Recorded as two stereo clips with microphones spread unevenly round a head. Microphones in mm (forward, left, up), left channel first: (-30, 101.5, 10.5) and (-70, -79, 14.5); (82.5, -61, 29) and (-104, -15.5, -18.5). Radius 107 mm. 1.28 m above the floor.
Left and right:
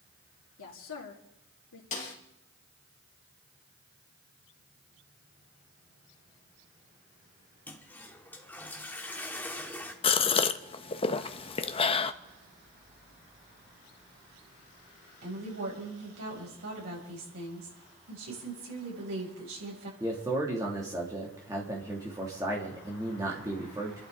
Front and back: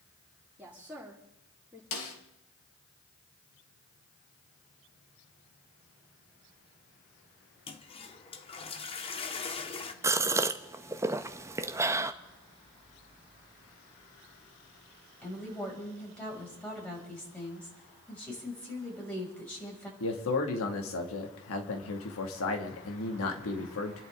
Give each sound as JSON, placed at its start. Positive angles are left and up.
{"t": 0.6, "sound": "a woman speaking", "azimuth_deg": 80, "distance_m": 2.5}
{"t": 1.9, "sound": "a snare drum", "azimuth_deg": 20, "distance_m": 2.5}
{"t": 7.7, "sound": "a toilet flushing", "azimuth_deg": 0, "distance_m": 1.0}
{"t": 10.0, "sound": "a gasp", "azimuth_deg": 75, "distance_m": 0.5}
{"t": 15.2, "sound": "a woman speaking", "azimuth_deg": -95, "distance_m": 7.0}
{"t": 20.0, "sound": "a man speaking", "azimuth_deg": -25, "distance_m": 2.5}